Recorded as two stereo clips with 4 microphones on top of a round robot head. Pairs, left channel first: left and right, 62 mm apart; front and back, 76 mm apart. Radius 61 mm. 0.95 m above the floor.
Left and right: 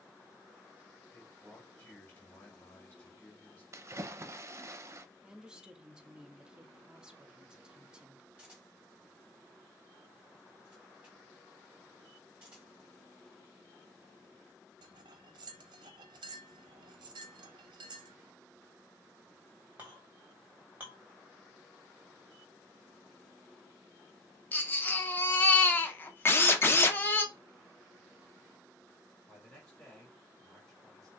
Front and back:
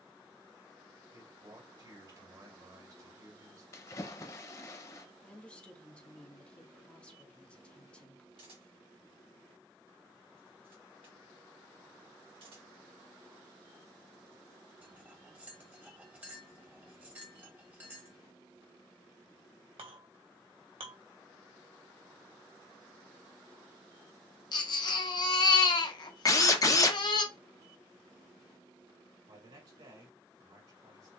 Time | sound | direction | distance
1.1 | a man speaking | 150° left | 2 m
3.7 | a splash | 50° right | 0.5 m
5.2 | a woman speaking | 45° right | 0.8 m
8.4 | a camera shutter | 165° right | 2 m
14.8 | cutlery clinking | 105° right | 0.5 m
19.8 | a clink | 165° right | 1.3 m
24.5 | a baby crying | 30° left | 0.8 m
26.2 | a drill | 40° left | 0.8 m
29.3 | a man speaking | 170° left | 2 m